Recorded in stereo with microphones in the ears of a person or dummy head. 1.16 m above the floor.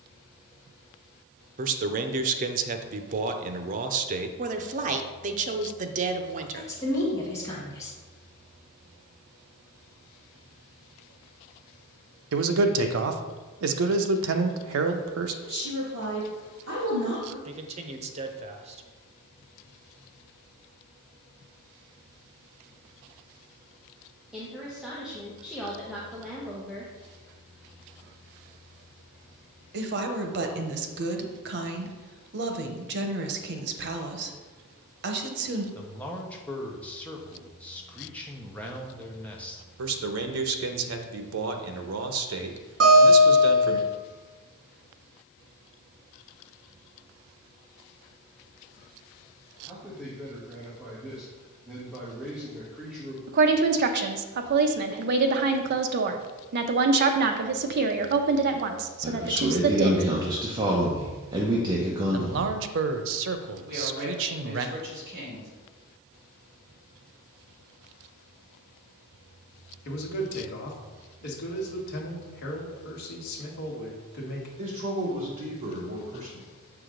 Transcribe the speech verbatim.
First, the reindeer skins have to be bought in a raw state. For their flight, they chose the dead of winter. What's the meaning of his kindness? It was a good takeoff, as good as Lieutenant Harold Percy. She replied, I will not. He continued steadfast. In her astonishment, she all but knocked the lamp over. If I were but in this good, kind, loving, generous king's palace, I should soon... The large birds circled, screeching round their nest. First, the reindeer skins had to be bought in a raw state, and this was done from... How could they better gratify this than by raising a creature of... According to instructions, a policeman had waited behind the closed door, and at the one sharp knock of his superior opened it at once, so that the two slipped in. To follow me, and we take a gun. The large birds circled, screeching round. It was a good takeoff, as good as Lieutenant Harold Percy Smith Oldwick could make. His trouble was deeper and more personal.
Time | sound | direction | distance
1.6 | a man speaking | 45° right (ahead or behind) | 0.6 m
4.4 | a woman speaking | 40° right (ahead or behind) | 0.6 m
6.5 | a woman speaking | 20° left (ahead or behind) | 1.9 m
12.3 | a man speaking | 70° right (ahead or behind) | 0.7 m
15.4 | a woman speaking | 75° right (ahead or behind) | 2.5 m
17.4 | a man speaking | 35° right (ahead or behind) | 0.8 m
24.3 | a woman speaking | 5° right (ahead or behind) | 1.1 m
29.7 | a woman speaking | 60° right (ahead or behind) | 1.0 m
35.8 | a man speaking | 5° left (ahead or behind) | 0.9 m
39.8 | a man speaking | 80° right | 0.9 m
42.8 | a guitar | 65° right (ahead or behind) | 2.5 m
49.6 | a man speaking | centre (ahead or behind) | 1.4 m
53.3 | a woman speaking | 55° right (ahead or behind) | 0.7 m
59.0 | a man speaking | 20° right (ahead or behind) | 0.8 m
62.1 | a man speaking | 70° right (ahead or behind) | 0.7 m
63.7 | a woman speaking | 50° right (ahead or behind) | 2 m
69.8 | a man speaking | 55° left (ahead or behind) | 1.6 m
74.6 | a man speaking | 40° right (ahead or behind) | 2.5 m